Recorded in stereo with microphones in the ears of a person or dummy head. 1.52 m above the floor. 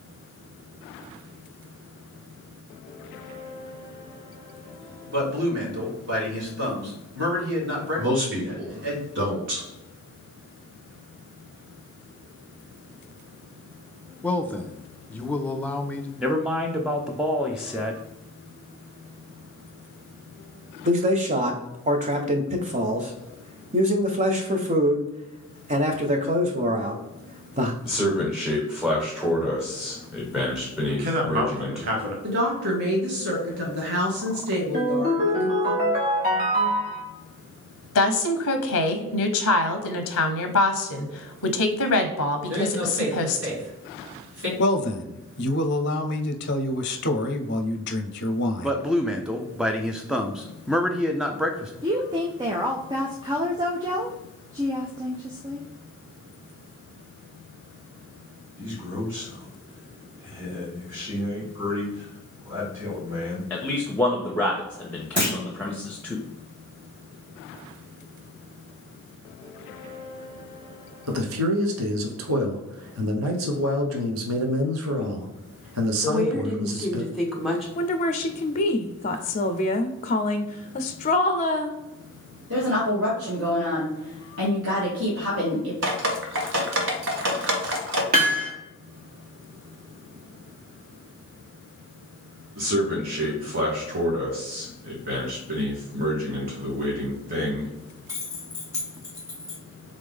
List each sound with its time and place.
5.1 s a man speaking: 70° right (ahead or behind), 1.9 m
8.0 s a man speaking: 60° right (ahead or behind), 1.9 m
14.2 s a man speaking: 5° left (ahead or behind), 0.7 m
16.2 s a man speaking: 5° right (ahead or behind), 0.7 m
20.9 s a man speaking: 35° right (ahead or behind), 0.7 m
27.8 s a man speaking: 5° right (ahead or behind), 1.7 m
30.9 s a man speaking: 55° right (ahead or behind), 0.7 m
32.2 s a woman speaking: 60° right (ahead or behind), 1.0 m
34.7 s a ringtone: 40° right (ahead or behind), 1.2 m
38.0 s a woman speaking: 85° left, 0.5 m
42.5 s a man speaking: 85° right, 2.5 m
44.6 s a man speaking: 55° left (ahead or behind), 0.6 m
48.6 s a man speaking: 5° right (ahead or behind), 0.6 m
51.8 s a woman speaking: 25° right (ahead or behind), 0.5 m
58.6 s a man speaking: 25° right (ahead or behind), 1.9 m
63.5 s a man speaking: 5° left (ahead or behind), 0.9 m
65.2 s a clunk: 40° right (ahead or behind), 1.2 m
71.1 s a man speaking: 80° right, 0.7 m
76.0 s a woman speaking: centre (ahead or behind), 1.1 m
77.8 s a woman speaking: 35° left (ahead or behind), 0.6 m
82.5 s a woman speaking: 65° right (ahead or behind), 1.2 m
85.8 s dripping: 70° right (ahead or behind), 0.8 m
88.1 s hammering: 40° right (ahead or behind), 1.1 m
92.5 s a man speaking: 50° right (ahead or behind), 1.2 m
98.1 s keys jangling: 15° right (ahead or behind), 0.5 m